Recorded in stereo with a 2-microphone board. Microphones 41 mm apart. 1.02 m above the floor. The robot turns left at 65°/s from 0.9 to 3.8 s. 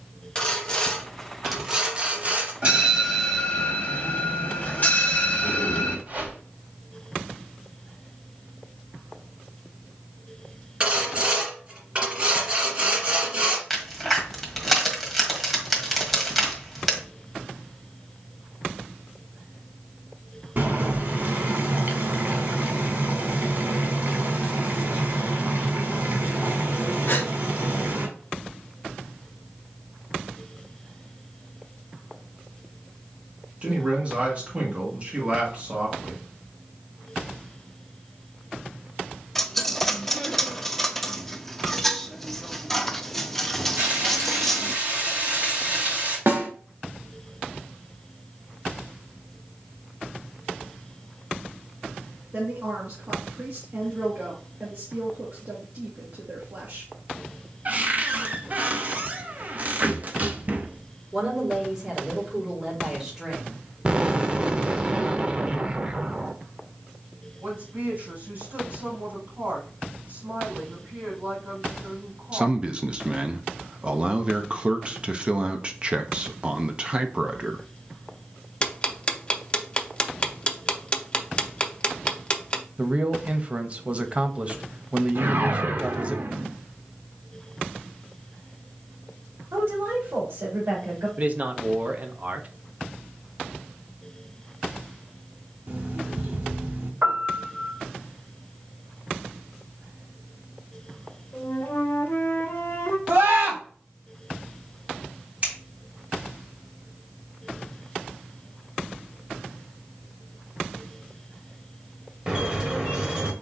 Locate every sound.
0.3 s sawing: 35° left, 0.9 m; by 2.5 s 70° right, 0.9 m
2.6 s a bell: 140° right, 1.6 m; by 6.0 s 140° left, 1.6 m
6.1 s a whoosh: 50° right (ahead or behind), 3 m
10.8 s sawing: 35° right (ahead or behind), 2 m
13.7 s a crack: centre (ahead or behind), 1.6 m
20.6 s boiling: 50° right (ahead or behind), 1.3 m
27.1 s a gasp: 55° left (ahead or behind), 0.8 m
33.6 s a man speaking: 35° right (ahead or behind), 1.9 m
39.4 s a dropped coin: 5° left (ahead or behind), 0.5 m
43.8 s frying: 45° right (ahead or behind), 2.5 m
46.3 s a snare drum: 65° right (ahead or behind), 1.2 m
52.3 s a woman speaking: 55° right (ahead or behind), 1.6 m
57.6 s a cupboard door: 45° right (ahead or behind), 0.6 m
61.1 s a woman speaking: 15° right (ahead or behind), 2 m
63.9 s an explosion: 25° right (ahead or behind), 0.6 m
67.4 s a woman speaking: 60° right (ahead or behind), 3 m
72.3 s a man speaking: 30° right (ahead or behind), 0.7 m
78.6 s ticking: 25° left (ahead or behind), 0.5 m
82.8 s a man speaking: 30° right (ahead or behind), 0.7 m
85.2 s a whoosh: 55° right (ahead or behind), 0.7 m
89.5 s a woman speaking: 75° right (ahead or behind), 2.5 m
91.2 s a man speaking: 45° right (ahead or behind), 0.7 m
95.7 s an alarm clock: 50° right (ahead or behind), 0.8 m
97.0 s a piano: 50° right (ahead or behind), 3 m
101.3 s a flute: 60° left (ahead or behind), 1.0 m
103.1 s a scream: 60° right (ahead or behind), 1.7 m
105.4 s scissors: 45° right (ahead or behind), 3 m
112.3 s a squeak: 25° right (ahead or behind), 1.3 m